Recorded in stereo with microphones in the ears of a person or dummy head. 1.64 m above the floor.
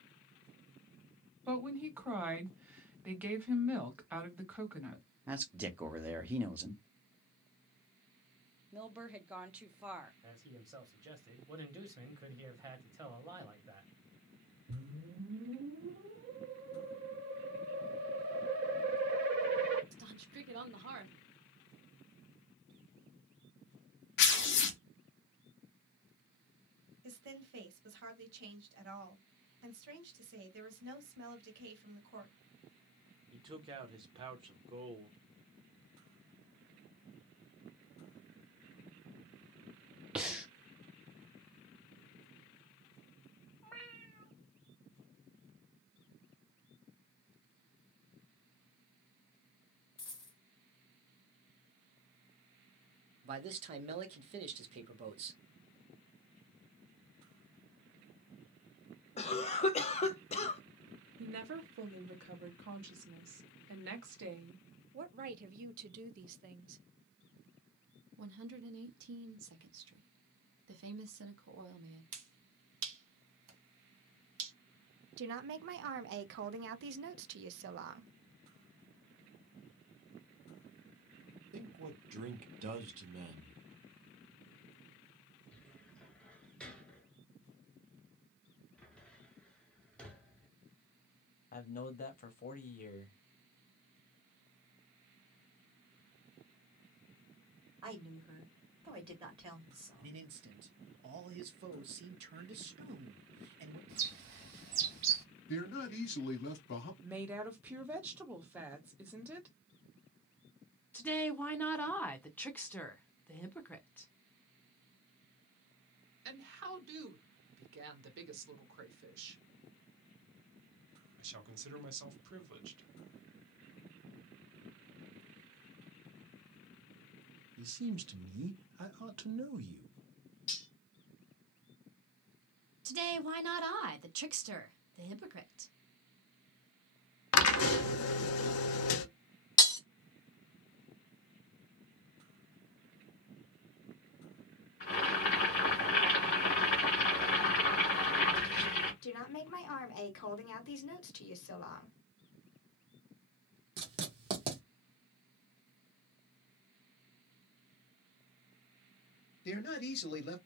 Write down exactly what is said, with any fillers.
But when he cried, they gave him milk out of the coconut. Ask Dick over there. He knows him. Milburn had gone too far. As he himself suggested, what inducement could he have had to tell a lie like that? Staunch cricket on the hearth. His thin face was hardly changed at all, and strange to say, there was no smell of decay from the corpse. He took out his pouch of gold. By this time, Melek had finished his paper boats. He never fully recovered consciousness, and next day... What right have you to do these things? one hundred eighteen second Street. The famous cynical oil man. Do not make my arm ache holding out these notes to you so long. Think what drink does to men. I've known that for forty years. I knew her, though I did not tell him so. In an instant, all his foes seemed turned to stone, and they're not easily left behind. Made out of pure vegetable fats, isn't it? Today, why not I, the trickster, the hypocrite? And how do began the biggest little crayfish? I shall consider myself privileged. It seems to me I ought to know you. Today, why not I, the trickster, the hypocrite? Do not make my arm ache holding out these notes to you so long. They're not easily left.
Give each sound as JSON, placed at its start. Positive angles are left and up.
{"t": 1.5, "sound": "a woman speaking", "side_deg": -15, "distance_m": 0.9}
{"t": 5.3, "sound": "a man speaking", "side_deg": -15, "distance_m": 0.6}
{"t": 8.7, "sound": "a woman speaking", "side_deg": -10, "distance_m": 0.6}
{"t": 10.2, "sound": "a man speaking", "side_deg": -20, "distance_m": 1.0}
{"t": 14.7, "sound": "a whoosh", "side_deg": -55, "distance_m": 0.9}
{"t": 19.9, "sound": "a woman speaking", "side_deg": -65, "distance_m": 0.9}
{"t": 24.2, "sound": "tearing paper", "side_deg": 55, "distance_m": 0.5}
{"t": 27.0, "sound": "a woman speaking", "side_deg": -65, "distance_m": 1.1}
{"t": 33.3, "sound": "a man speaking", "side_deg": -30, "distance_m": 0.7}
{"t": 40.1, "sound": "breathing", "side_deg": -10, "distance_m": 0.5}
{"t": 43.6, "sound": "a cat meowing", "side_deg": 5, "distance_m": 1.7}
{"t": 50.0, "sound": "a dropped coin", "side_deg": 10, "distance_m": 1.7}
{"t": 53.2, "sound": "a man speaking", "side_deg": -40, "distance_m": 0.7}
{"t": 59.2, "sound": "a cough", "side_deg": 30, "distance_m": 0.7}
{"t": 61.2, "sound": "a woman speaking", "side_deg": -60, "distance_m": 0.9}
{"t": 64.9, "sound": "a woman speaking", "side_deg": -50, "distance_m": 0.6}
{"t": 68.2, "sound": "a woman speaking", "side_deg": -70, "distance_m": 0.8}
{"t": 72.1, "sound": "a finger snap", "side_deg": -70, "distance_m": 1.6}
{"t": 75.2, "sound": "a woman speaking", "side_deg": -65, "distance_m": 0.5}
{"t": 81.5, "sound": "a man speaking", "side_deg": -35, "distance_m": 0.7}
{"t": 85.5, "sound": "a cupboard door", "side_deg": 0, "distance_m": 0.7}
{"t": 91.5, "sound": "a man speaking", "side_deg": 40, "distance_m": 0.7}
{"t": 97.8, "sound": "a woman speaking", "side_deg": -30, "distance_m": 1.1}
{"t": 100.0, "sound": "a man speaking", "side_deg": -35, "distance_m": 0.6}
{"t": 103.9, "sound": "a bird", "side_deg": -50, "distance_m": 0.8}
{"t": 105.5, "sound": "a man speaking", "side_deg": 55, "distance_m": 0.8}
{"t": 107.0, "sound": "a woman speaking", "side_deg": -15, "distance_m": 0.7}
{"t": 110.9, "sound": "a woman speaking", "side_deg": 5, "distance_m": 0.6}
{"t": 116.2, "sound": "a woman speaking", "side_deg": -60, "distance_m": 0.9}
{"t": 121.2, "sound": "a man speaking", "side_deg": -75, "distance_m": 1.1}
{"t": 127.6, "sound": "a man speaking", "side_deg": -85, "distance_m": 0.7}
{"t": 130.5, "sound": "cutlery clinking", "side_deg": 35, "distance_m": 1.2}
{"t": 132.8, "sound": "a woman speaking", "side_deg": -85, "distance_m": 0.8}
{"t": 137.3, "sound": "a drill", "side_deg": 75, "distance_m": 0.5}
{"t": 139.6, "sound": "breaking glass", "side_deg": 20, "distance_m": 1.0}
{"t": 144.8, "sound": "boiling", "side_deg": 30, "distance_m": 1.4}
{"t": 149.0, "sound": "a woman speaking", "side_deg": 65, "distance_m": 0.8}
{"t": 153.8, "sound": "writing", "side_deg": -35, "distance_m": 0.8}
{"t": 159.4, "sound": "a man speaking", "side_deg": 55, "distance_m": 0.8}